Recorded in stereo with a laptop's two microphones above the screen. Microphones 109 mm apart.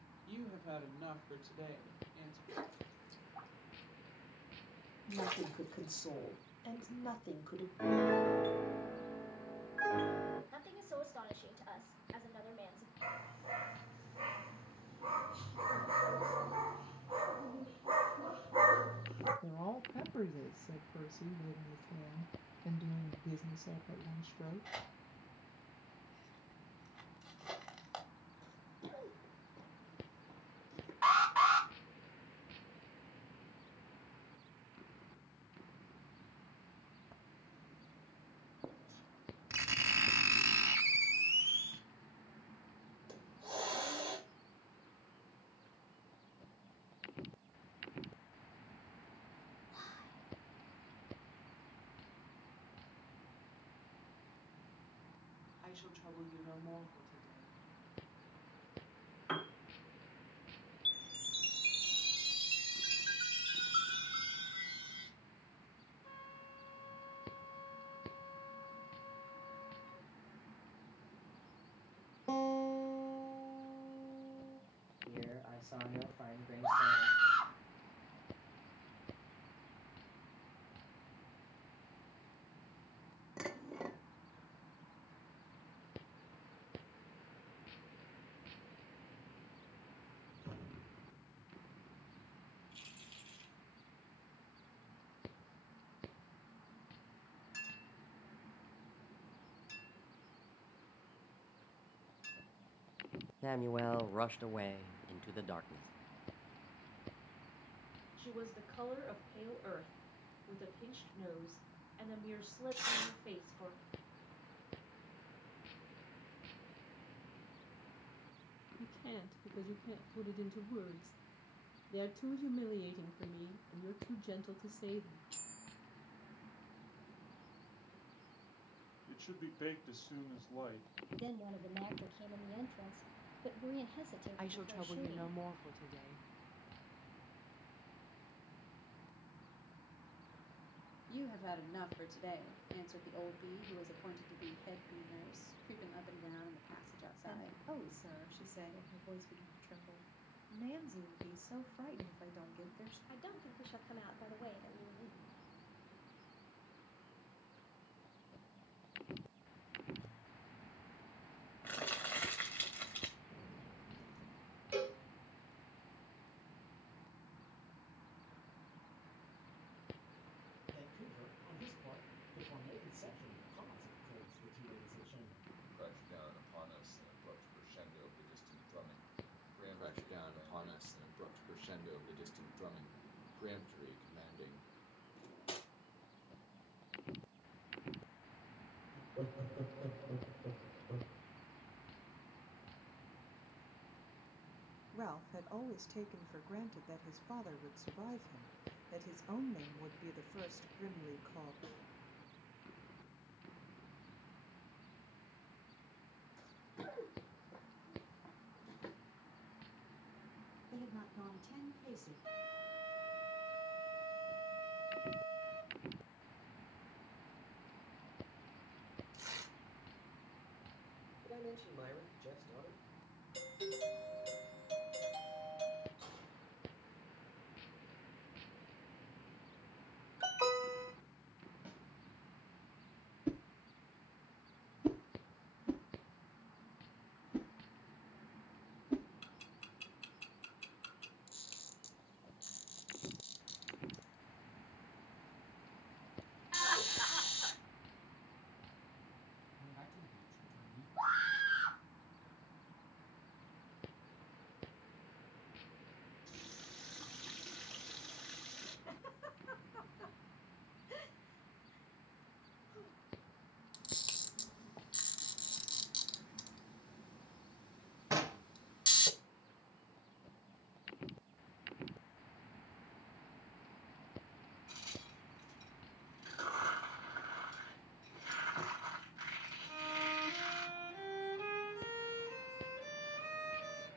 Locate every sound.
0.3 s a woman speaking: 75° right (ahead or behind), 1.6 m; by 2.4 s 55° right (ahead or behind), 2.5 m
2.5 s a splash: 25° right (ahead or behind), 2.5 m
5.1 s a woman speaking: 55° left (ahead or behind), 1.8 m
7.8 s a piano: 20° left (ahead or behind), 1.2 m
10.5 s a woman speaking: 20° right (ahead or behind), 3.5 m
13.0 s a dog barking: 65° right (ahead or behind), 2.5 m
19.4 s a woman speaking: 45° left (ahead or behind), 0.7 m
24.6 s tearing paper: 5° right (ahead or behind), 1.3 m
28.4 s running footsteps: 45° right (ahead or behind), 1.4 m; by 30.9 s 35° right (ahead or behind), 1.3 m
31.0 s an alarm: 20° right (ahead or behind), 3 m
37.1 s writing: 25° right (ahead or behind), 0.6 m
43.1 s a hiss: 55° right (ahead or behind), 1.7 m
49.7 s whispering: 35° left (ahead or behind), 1.9 m
55.6 s a woman speaking: 15° right (ahead or behind), 3 m
59.3 s a piano: 5° left (ahead or behind), 1.1 m
60.9 s a chime: 60° right (ahead or behind), 1.1 m
66.0 s a flute: 60° left (ahead or behind), 0.8 m
72.3 s a guitar: 25° left (ahead or behind), 1.6 m
75.1 s a man speaking: 35° right (ahead or behind), 1.6 m
76.6 s a scream: centre (ahead or behind), 1.8 m
83.4 s dishes clattering: 5° right (ahead or behind), 0.6 m
90.3 s a whoosh: 25° right (ahead or behind), 1.5 m
92.7 s keys jangling: 60° right (ahead or behind), 2.5 m
97.5 s a clink: 30° right (ahead or behind), 3.5 m
103.4 s a man speaking: 15° left (ahead or behind), 0.5 m
108.2 s a woman speaking: 15° right (ahead or behind), 2.5 m
112.7 s tearing paper: 30° right (ahead or behind), 4 m
118.8 s a woman speaking: 40° left (ahead or behind), 0.9 m
125.3 s a bell: 70° right (ahead or behind), 2.5 m
129.1 s a man speaking: 40° left (ahead or behind), 1.4 m
131.2 s a woman speaking: 60° right (ahead or behind), 1.2 m
134.4 s a woman speaking: 15° right (ahead or behind), 0.5 m
141.1 s a woman speaking: 35° left (ahead or behind), 1.5 m
147.3 s a woman speaking: 20° right (ahead or behind), 1.6 m
153.1 s a woman speaking: 55° left (ahead or behind), 0.9 m
160.0 s crumpling: 20° left (ahead or behind), 1.9 m
163.3 s footsteps: 20° left (ahead or behind), 1.0 m; by 164.6 s 10° right (ahead or behind), 1.5 m
164.7 s a cowbell: 20° right (ahead or behind), 3 m
170.7 s a man speaking: 75° right (ahead or behind), 4 m
175.7 s a man speaking: 45° right (ahead or behind), 3.5 m
179.7 s a man speaking: 70° right (ahead or behind), 1.8 m
185.2 s cutlery clinking: 65° left (ahead or behind), 0.9 m
188.9 s laughter: 70° right (ahead or behind), 2.5 m
194.9 s a woman speaking: 30° right (ahead or behind), 1.1 m
201.6 s a snare drum: 70° right (ahead or behind), 3 m
206.4 s running footsteps: 5° left (ahead or behind), 2 m; by 209.0 s 35° left (ahead or behind), 3 m
210.7 s a woman speaking: 35° right (ahead or behind), 3 m
212.2 s a flute: 65° right (ahead or behind), 1.2 m
219.1 s tearing paper: 35° right (ahead or behind), 0.9 m
221.2 s a man speaking: 35° right (ahead or behind), 4.5 m
223.3 s a doorbell: 65° right (ahead or behind), 3 m
226.0 s a gunshot: 60° right (ahead or behind), 3.5 m
230.2 s an alarm: 30° right (ahead or behind), 4.5 m
231.7 s a snare drum: 15° right (ahead or behind), 1.7 m
233.3 s a whoosh: 15° right (ahead or behind), 0.5 m
239.2 s ticking: 80° left, 1.2 m
241.3 s a camera shutter: 65° left (ahead or behind), 0.7 m
246.5 s laughter: 15° right (ahead or behind), 3.5 m
249.6 s a man speaking: 30° right (ahead or behind), 5 m
251.0 s a scream: 15° right (ahead or behind), 3.5 m
256.3 s a running tap: 5° left (ahead or behind), 0.9 m
258.9 s a giggle: 25° left (ahead or behind), 1.3 m
263.7 s a camera shutter: 50° left (ahead or behind), 0.6 m
268.1 s knocking: 30° right (ahead or behind), 0.7 m
274.7 s a crack: 40° right (ahead or behind), 4 m
279.7 s a violin: 35° right (ahead or behind), 4.5 m